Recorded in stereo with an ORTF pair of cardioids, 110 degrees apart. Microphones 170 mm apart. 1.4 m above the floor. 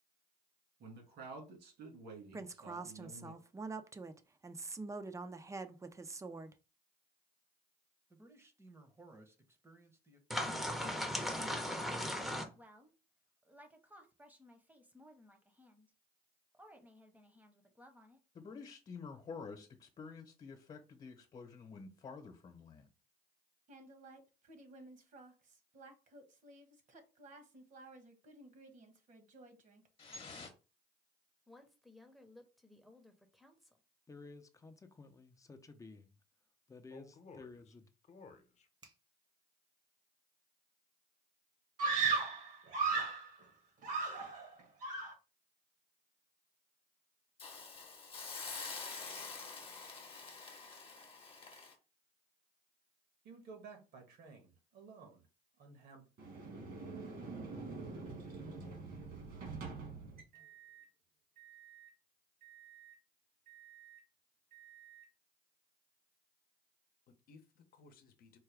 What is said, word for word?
Prince crossed himself, went up to it, and smote it on the head with his sword. The British steamer Horace experienced the... Well, like a cloth brushing my face more than like a hand. Or it may have been a hand with a glove on it. The British steamer Horace experienced the effect of the explosion when farther from land. Candlelight, pretty women's frocks, black coat sleeves, cut glass, and flowers are good ingredients for a joy drink. Once the younger looked to the older for counsel. There is consequently such a being. That is, oh, there is a... Glorious. He would go back by train, alone, unhampered. But if the courses be to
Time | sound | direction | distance
0.8 | a man speaking | 70° right | 2 m
2.3 | a woman speaking | 15° right | 0.5 m
8.1 | a man speaking | 15° right | 0.9 m
10.3 | frying | straight ahead | 0.8 m
12.6 | a woman speaking | 10° right | 0.9 m
18.4 | a man speaking | 35° left | 1.0 m
23.7 | a woman speaking | 50° right | 1.2 m
30.0 | dripping | 30° left | 1.1 m
31.5 | a woman speaking | straight ahead | 0.8 m
34.1 | a man speaking | 20° left | 0.6 m
36.9 | a man speaking | 40° left | 1.0 m
38.8 | a finger snap | 25° right | 0.9 m
41.8 | a scream | 70° right | 1.5 m
47.4 | a hiss | 35° left | 1.0 m
53.2 | a man speaking | 70° right | 1.5 m
56.2 | a sliding door | 65° right | 1.7 m
60.3 | a microwave | 65° right | 1.7 m
67.1 | a man speaking | 60° left | 0.8 m